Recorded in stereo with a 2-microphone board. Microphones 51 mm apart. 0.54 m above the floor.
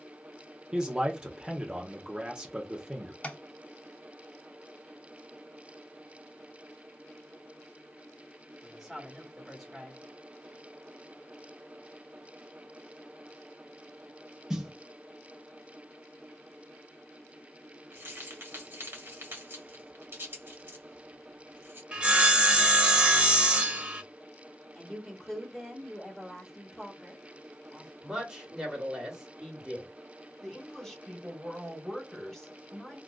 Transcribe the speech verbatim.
His life depended on the grasp of the finger. Saw the note the birds cried. And you conclude then, you everlasting talker? Much, nevertheless, he did. The English people were all workers. My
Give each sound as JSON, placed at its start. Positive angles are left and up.
{"t": 0.7, "sound": "a man speaking", "side_deg": -20, "distance_m": 0.6}
{"t": 3.2, "sound": "tapping", "side_deg": 25, "distance_m": 0.6}
{"t": 8.6, "sound": "a man speaking", "side_deg": -5, "distance_m": 1.5}
{"t": 14.5, "sound": "a snare drum", "side_deg": -10, "distance_m": 0.8}
{"t": 17.9, "sound": "keys jangling", "side_deg": -45, "distance_m": 1.6}
{"t": 21.9, "sound": "sawing", "side_deg": -25, "distance_m": 0.6}
{"t": 24.8, "sound": "a woman speaking", "side_deg": 0, "distance_m": 1.5}
{"t": 28.0, "sound": "a man speaking", "side_deg": -15, "distance_m": 1.6}
{"t": 30.4, "sound": "a woman speaking", "side_deg": 5, "distance_m": 2.5}